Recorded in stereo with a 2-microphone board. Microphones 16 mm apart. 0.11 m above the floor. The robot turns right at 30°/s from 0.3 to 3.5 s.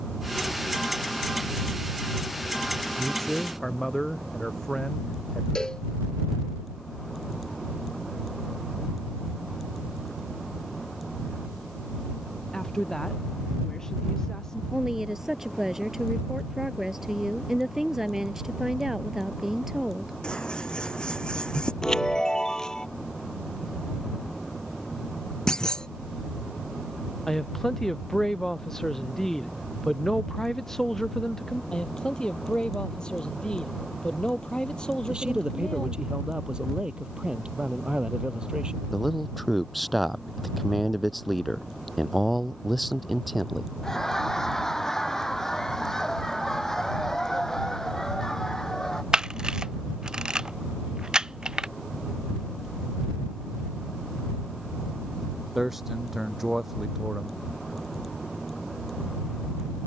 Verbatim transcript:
You two, our mother and our friend had After that, where should the assassin... Only it is such a pleasure to report progress to you in the things I managed to find out without being told. I have plenty of brave officers indeed, but no private soldier for them to come. I have plenty of brave officers indeed, but no private soldier. The sheet of the paper which he held up was a lake of print around an islet of illustration. The little troop stopped at the command of its leader, and all listened intently. Thurston turned joyfully toward him.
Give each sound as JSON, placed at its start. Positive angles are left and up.
{"t": 3.0, "sound": "a man speaking", "side_deg": 10}
{"t": 5.5, "sound": "a cowbell", "side_deg": 50}
{"t": 12.5, "sound": "a woman speaking", "side_deg": 35}
{"t": 14.7, "sound": "a woman speaking", "side_deg": -25}
{"t": 20.2, "sound": "scissors", "side_deg": 70}
{"t": 21.8, "sound": "a chime", "side_deg": 45}
{"t": 25.5, "sound": "a clunk", "side_deg": 50}
{"t": 27.3, "sound": "a man speaking", "side_deg": 25}
{"t": 31.7, "sound": "a man speaking", "side_deg": 65}
{"t": 35.1, "sound": "a man speaking", "side_deg": -65}
{"t": 38.9, "sound": "a man speaking", "side_deg": 0}
{"t": 43.8, "sound": "laughter", "side_deg": 30}
{"t": 49.1, "sound": "a camera shutter", "side_deg": -50}
{"t": 55.5, "sound": "a man speaking", "side_deg": -15}